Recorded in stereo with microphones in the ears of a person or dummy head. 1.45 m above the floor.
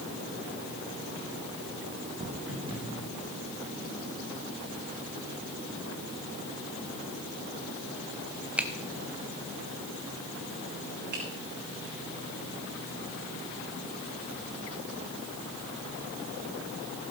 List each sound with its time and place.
2.2 s footsteps: 25° right (ahead or behind), 5 m
8.6 s a finger snap: 5° right (ahead or behind), 0.9 m
11.1 s a finger snap: 60° right (ahead or behind), 4 m